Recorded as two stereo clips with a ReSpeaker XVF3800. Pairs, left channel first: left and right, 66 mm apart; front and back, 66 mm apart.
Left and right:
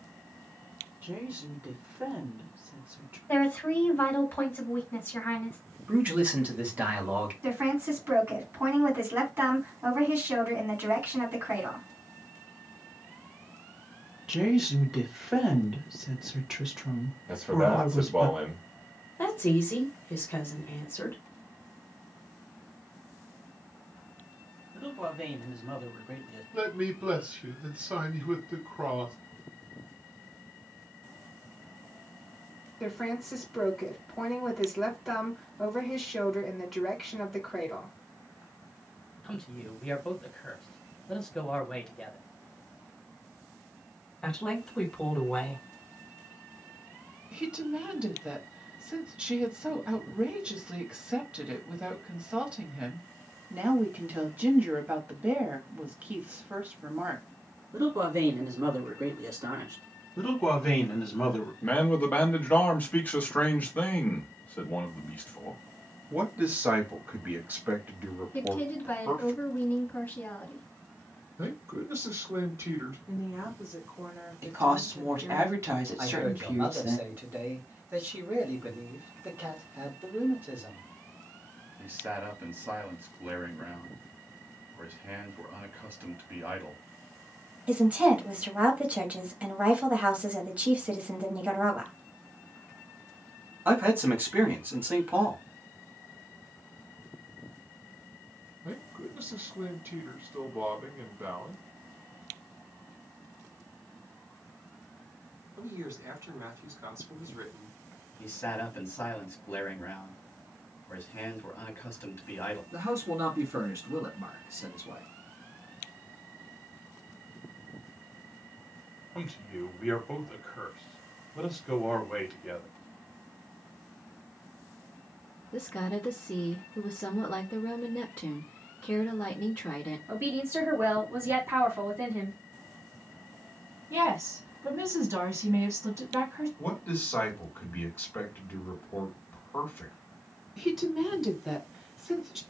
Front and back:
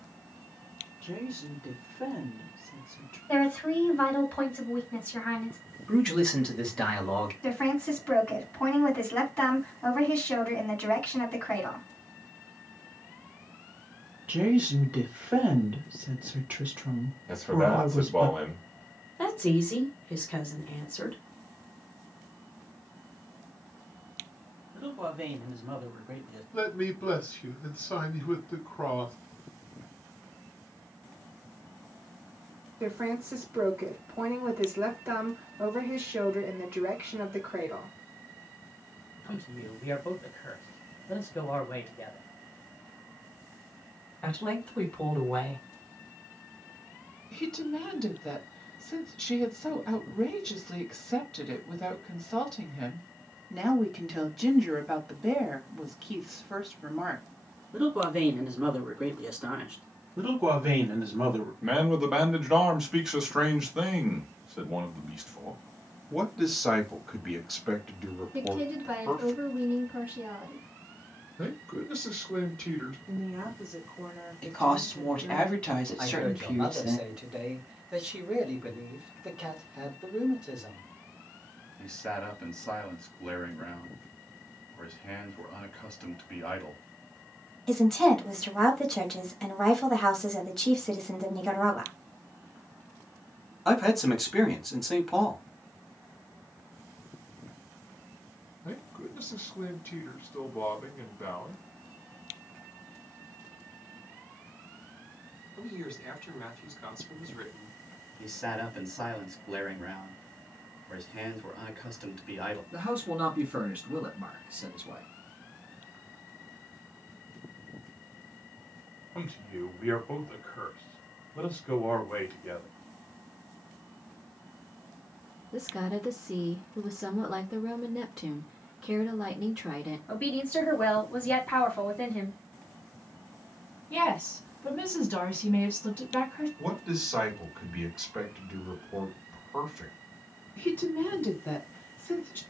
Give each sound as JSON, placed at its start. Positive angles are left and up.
{"t": 1.0, "sound": "a woman speaking", "azimuth_deg": -60, "distance_m": 1.5}
{"t": 3.3, "sound": "a woman speaking", "azimuth_deg": 55, "distance_m": 1.7}
{"t": 5.9, "sound": "a man speaking", "azimuth_deg": -60, "distance_m": 1.3}
{"t": 7.4, "sound": "a woman speaking", "azimuth_deg": -60, "distance_m": 2.0}
{"t": 14.3, "sound": "a woman speaking", "azimuth_deg": -155, "distance_m": 1.4}
{"t": 17.3, "sound": "a man speaking", "azimuth_deg": -70, "distance_m": 0.9}
{"t": 19.2, "sound": "a woman speaking", "azimuth_deg": 60, "distance_m": 1.4}
{"t": 24.7, "sound": "a man speaking", "azimuth_deg": -140, "distance_m": 0.9}
{"t": 26.5, "sound": "a man speaking", "azimuth_deg": -40, "distance_m": 1.1}
{"t": 32.8, "sound": "a woman speaking", "azimuth_deg": 180, "distance_m": 1.2}
{"t": 39.2, "sound": "a man speaking", "azimuth_deg": 15, "distance_m": 1.1}
{"t": 44.2, "sound": "a woman speaking", "azimuth_deg": 20, "distance_m": 1.4}
{"t": 47.3, "sound": "a woman speaking", "azimuth_deg": -55, "distance_m": 0.9}
{"t": 53.5, "sound": "a woman speaking", "azimuth_deg": -90, "distance_m": 1.0}
{"t": 57.7, "sound": "a man speaking", "azimuth_deg": -100, "distance_m": 2.5}
{"t": 60.2, "sound": "a man speaking", "azimuth_deg": 150, "distance_m": 1.0}
{"t": 61.6, "sound": "a man speaking", "azimuth_deg": 110, "distance_m": 1.0}
{"t": 66.1, "sound": "a man speaking", "azimuth_deg": -85, "distance_m": 1.0}
{"t": 68.3, "sound": "a woman speaking", "azimuth_deg": 130, "distance_m": 1.8}
{"t": 71.4, "sound": "a man speaking", "azimuth_deg": -80, "distance_m": 2.5}
{"t": 73.1, "sound": "a woman speaking", "azimuth_deg": -105, "distance_m": 1.7}
{"t": 74.4, "sound": "a woman speaking", "azimuth_deg": -70, "distance_m": 1.4}
{"t": 76.0, "sound": "a man speaking", "azimuth_deg": -105, "distance_m": 1.3}
{"t": 81.8, "sound": "a man speaking", "azimuth_deg": -65, "distance_m": 1.3}
{"t": 87.7, "sound": "a woman speaking", "azimuth_deg": -70, "distance_m": 1.0}
{"t": 93.7, "sound": "a man speaking", "azimuth_deg": -85, "distance_m": 1.1}
{"t": 98.6, "sound": "a man speaking", "azimuth_deg": -50, "distance_m": 1.7}
{"t": 105.6, "sound": "a man speaking", "azimuth_deg": -75, "distance_m": 2.5}
{"t": 108.2, "sound": "a man speaking", "azimuth_deg": 75, "distance_m": 1.6}
{"t": 112.7, "sound": "a man speaking", "azimuth_deg": -110, "distance_m": 2.0}
{"t": 119.2, "sound": "a man speaking", "azimuth_deg": 0, "distance_m": 1.0}
{"t": 125.5, "sound": "a woman speaking", "azimuth_deg": 90, "distance_m": 1.1}
{"t": 130.1, "sound": "a woman speaking", "azimuth_deg": -60, "distance_m": 2.0}
{"t": 133.9, "sound": "a woman speaking", "azimuth_deg": -65, "distance_m": 2.0}
{"t": 136.6, "sound": "a man speaking", "azimuth_deg": 105, "distance_m": 1.5}
{"t": 140.6, "sound": "a woman speaking", "azimuth_deg": -10, "distance_m": 1.3}